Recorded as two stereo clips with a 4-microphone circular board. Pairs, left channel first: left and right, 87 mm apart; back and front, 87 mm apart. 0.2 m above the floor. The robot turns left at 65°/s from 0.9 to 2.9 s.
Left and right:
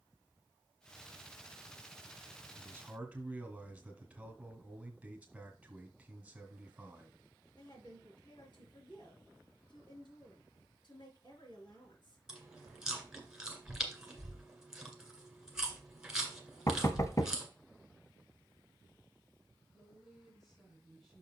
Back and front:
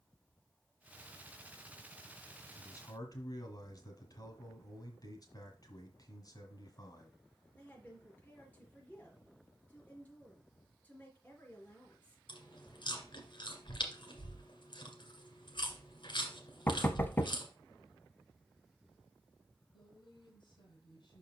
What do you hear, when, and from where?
2.5 s a man speaking: 135° right, 2 m; by 7.2 s 160° right, 2 m
7.6 s a woman speaking: 110° left, 4 m
12.3 s chewing: 175° right, 1.9 m
16.7 s knocking: 120° left, 0.9 m
19.7 s a woman speaking: straight behind, 3 m